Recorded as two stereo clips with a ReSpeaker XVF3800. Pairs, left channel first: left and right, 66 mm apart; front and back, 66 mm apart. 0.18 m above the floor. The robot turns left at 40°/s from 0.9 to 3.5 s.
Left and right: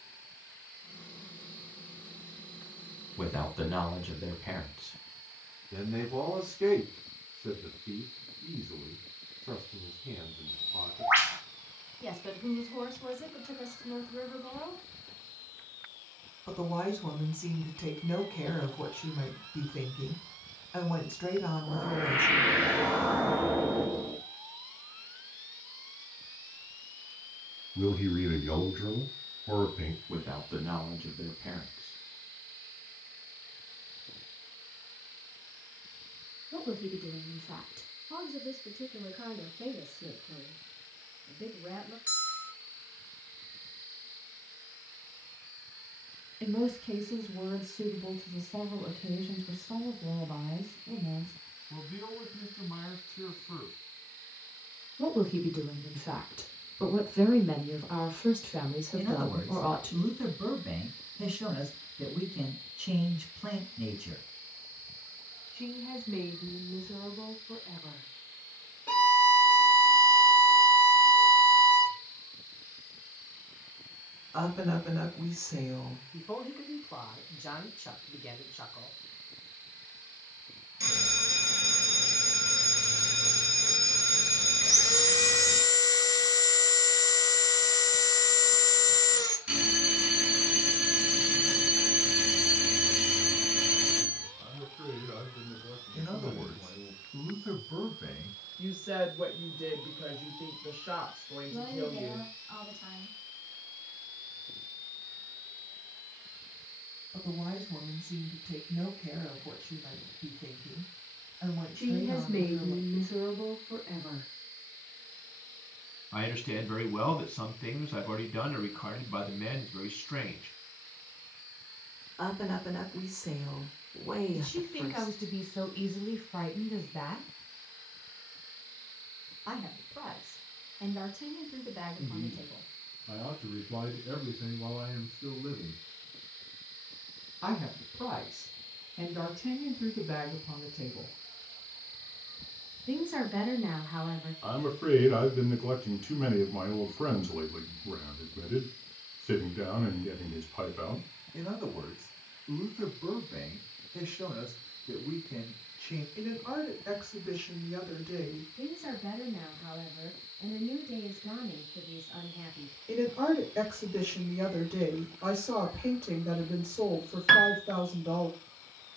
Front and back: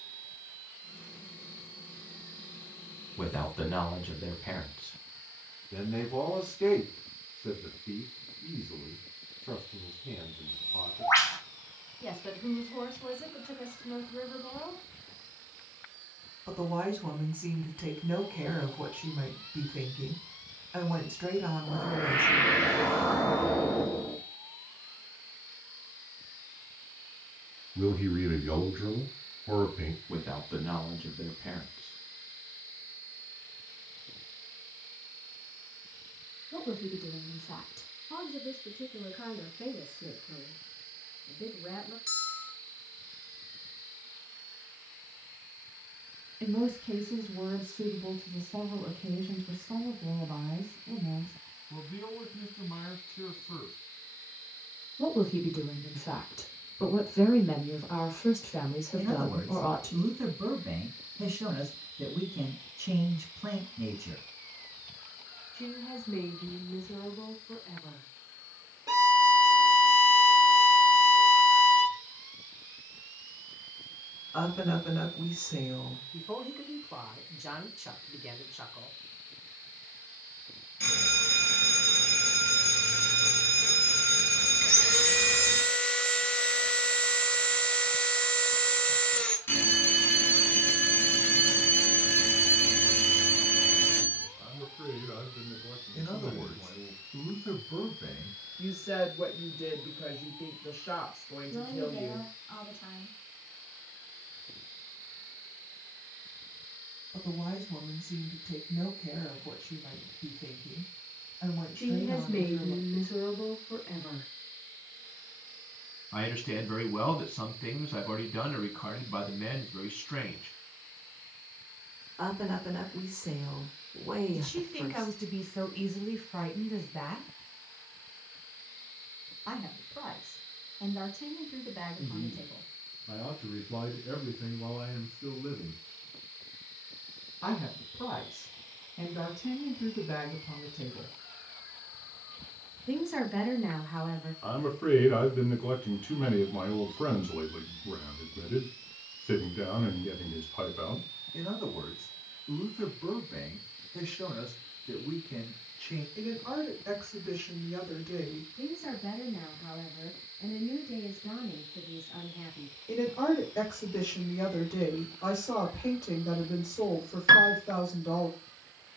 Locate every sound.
3.2 s a man speaking: 20° left, 1.3 m; by 5.0 s 5° left, 1.3 m
5.7 s a man speaking: 25° right, 1.2 m
10.5 s a bird: 35° right, 1.2 m
12.0 s a woman speaking: 10° left, 1.2 m
16.5 s a woman speaking: 135° left, 1.6 m
21.7 s a whoosh: 30° right, 2.5 m
27.8 s a man speaking: 150° left, 2.0 m
30.1 s a man speaking: 105° right, 1.0 m
36.5 s a woman speaking: 15° right, 2 m
38.1 s a woman speaking: 60° right, 2 m
42.1 s a bell: 60° right, 1.3 m
46.4 s a woman speaking: 170° right, 1.1 m
51.7 s a man speaking: 25° left, 1.2 m
55.0 s a woman speaking: 20° right, 2 m
59.0 s a man speaking: 160° right, 2 m
65.5 s a woman speaking: 15° right, 1.7 m
68.9 s a violin: 155° left, 1.2 m
74.3 s a woman speaking: 65° right, 1.8 m
76.1 s a man speaking: 105° left, 1.1 m
80.8 s a bell: 50° right, 2 m
84.6 s sawing: 70° left, 0.6 m
89.5 s a bell: 30° right, 1.0 m
94.4 s a man speaking: 85° right, 1.6 m
95.9 s a man speaking: 5° right, 1.8 m
98.6 s a woman speaking: 25° right, 2.0 m
101.5 s a woman speaking: 30° right, 1.9 m
107.1 s a woman speaking: 20° right, 3 m
111.8 s a woman speaking: 50° right, 2 m
116.1 s a man speaking: 30° left, 1.5 m
122.2 s a woman speaking: 170° right, 1.8 m
124.3 s a woman speaking: 60° left, 1.2 m
129.5 s a woman speaking: 50° right, 1.1 m
132.0 s a man speaking: 60° right, 2 m
137.4 s a woman speaking: 5° right, 1.9 m
142.9 s a woman speaking: 110° right, 1.1 m
144.4 s a man speaking: 20° right, 1.2 m
151.3 s a man speaking: 60° right, 1.6 m
156.2 s a woman speaking: 160° right, 1.9 m
158.6 s a woman speaking: 30° right, 2 m
162.9 s a woman speaking: 35° right, 3 m
167.3 s a piano: straight behind, 0.5 m